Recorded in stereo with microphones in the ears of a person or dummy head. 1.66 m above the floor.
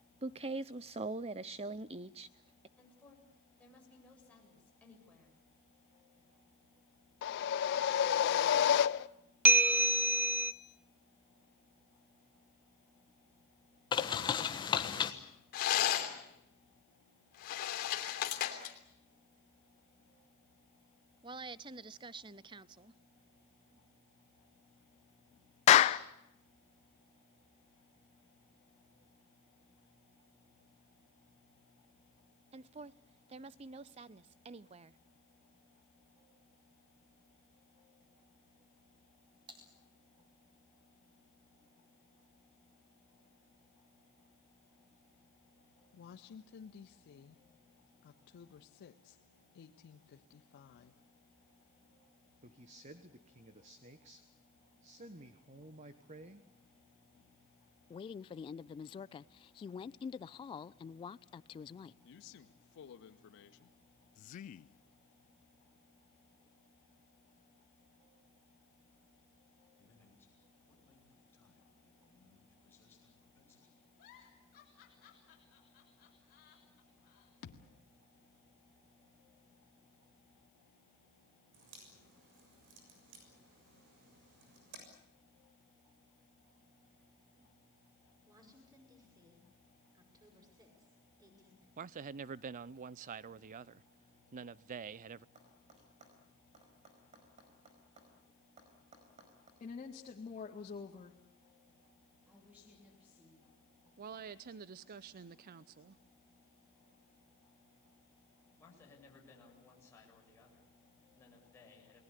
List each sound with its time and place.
0.2 s a woman speaking: 35° right (ahead or behind), 0.7 m
2.8 s a woman speaking: 10° left (ahead or behind), 7 m
7.2 s a whoosh: 60° left (ahead or behind), 0.7 m
9.4 s a bell: 10° right (ahead or behind), 0.7 m
13.9 s a bird: 25° left (ahead or behind), 1.4 m
15.5 s a rattle: 55° left (ahead or behind), 3 m
21.2 s a woman speaking: 25° right (ahead or behind), 0.6 m
25.7 s a clap: 40° left (ahead or behind), 0.8 m
32.5 s a woman speaking: 35° right (ahead or behind), 0.7 m
39.5 s typing on a keyboard: 30° right (ahead or behind), 4 m
45.9 s a woman speaking: 60° left (ahead or behind), 1.3 m
52.4 s a man speaking: 40° right (ahead or behind), 1.3 m
57.9 s a woman speaking: 30° left (ahead or behind), 0.6 m
62.0 s a man speaking: 65° left (ahead or behind), 1.8 m
64.2 s a man speaking: 45° left (ahead or behind), 0.6 m
69.8 s a man speaking: 15° left (ahead or behind), 10 m
74.0 s a giggle: 55° left (ahead or behind), 7 m
77.4 s a thud: 60° left (ahead or behind), 1.8 m
81.5 s a crack: 65° right (ahead or behind), 7 m
88.2 s a woman speaking: 20° right (ahead or behind), 5.5 m
91.8 s a man speaking: 50° right (ahead or behind), 0.6 m
95.3 s tapping: 35° right (ahead or behind), 5 m
99.6 s a woman speaking: 35° left (ahead or behind), 2.0 m
102.3 s a woman speaking: 5° right (ahead or behind), 4 m
104.0 s a woman speaking: 50° right (ahead or behind), 0.6 m
108.6 s a man speaking: 15° left (ahead or behind), 7 m